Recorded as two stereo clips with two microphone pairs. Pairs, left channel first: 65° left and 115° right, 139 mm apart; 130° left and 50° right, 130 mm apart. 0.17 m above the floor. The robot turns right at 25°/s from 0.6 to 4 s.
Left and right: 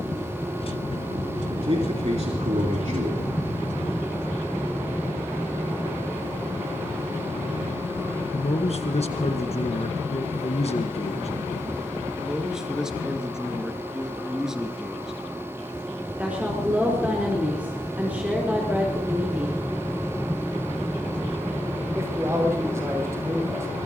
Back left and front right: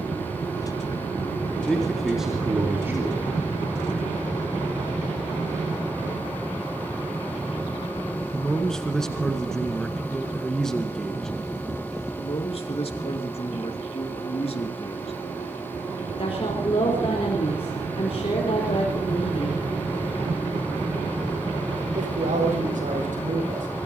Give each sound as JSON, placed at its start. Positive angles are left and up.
{"t": 1.6, "sound": "a man speaking", "azimuth_deg": -150, "distance_m": 2.5}
{"t": 8.3, "sound": "a man speaking", "azimuth_deg": 45, "distance_m": 2.0}
{"t": 12.2, "sound": "a man speaking", "azimuth_deg": 160, "distance_m": 2.5}
{"t": 16.2, "sound": "a woman speaking", "azimuth_deg": 165, "distance_m": 4.5}
{"t": 21.9, "sound": "a man speaking", "azimuth_deg": -45, "distance_m": 6.0}